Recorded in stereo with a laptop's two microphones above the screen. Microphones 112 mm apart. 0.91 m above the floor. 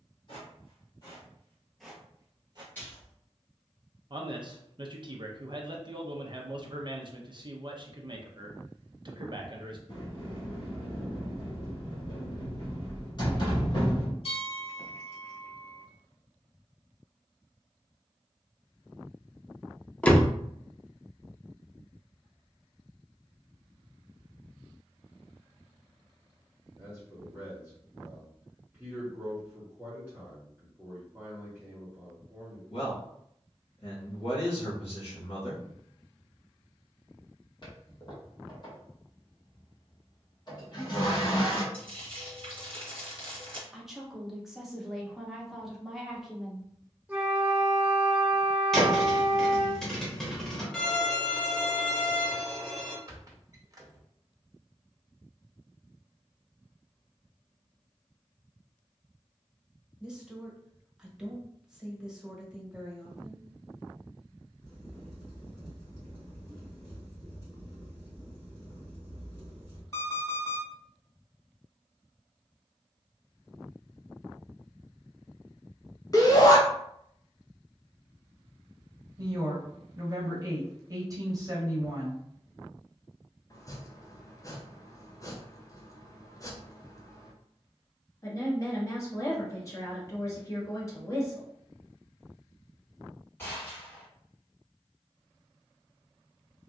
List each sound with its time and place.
0.3 s footsteps: 50° left (ahead or behind), 1.8 m; by 2.6 s 40° right (ahead or behind), 1.1 m
2.8 s a splash: 15° left (ahead or behind), 1.4 m
4.1 s a man speaking: 45° right (ahead or behind), 0.6 m
9.9 s a sliding door: 45° left (ahead or behind), 1.8 m
14.2 s a bell: 55° left (ahead or behind), 1.7 m
20.0 s a door slam: 10° left (ahead or behind), 0.5 m
26.8 s a man speaking: 10° right (ahead or behind), 0.9 m
32.7 s a man speaking: 65° left (ahead or behind), 1.8 m
37.6 s a toilet flushing: 40° left (ahead or behind), 1.1 m
41.7 s frying: 50° right (ahead or behind), 1.1 m
43.7 s a woman speaking: 5° right (ahead or behind), 0.9 m
47.1 s a flute: 15° right (ahead or behind), 1.0 m
48.7 s a thud: 5° left (ahead or behind), 1.0 m
50.7 s a violin: 5° left (ahead or behind), 0.9 m
53.1 s a squeak: 30° right (ahead or behind), 0.7 m
60.0 s a woman speaking: 5° right (ahead or behind), 1.1 m
64.6 s a crack: 35° left (ahead or behind), 1.9 m
69.9 s an alarm clock: 35° left (ahead or behind), 1.9 m
76.1 s a shout: 35° left (ahead or behind), 1.2 m
79.2 s a woman speaking: 30° right (ahead or behind), 1.1 m
83.5 s chopping: 30° left (ahead or behind), 0.6 m
88.2 s a woman speaking: 30° left (ahead or behind), 1.0 m
93.4 s a gunshot: 20° left (ahead or behind), 2.0 m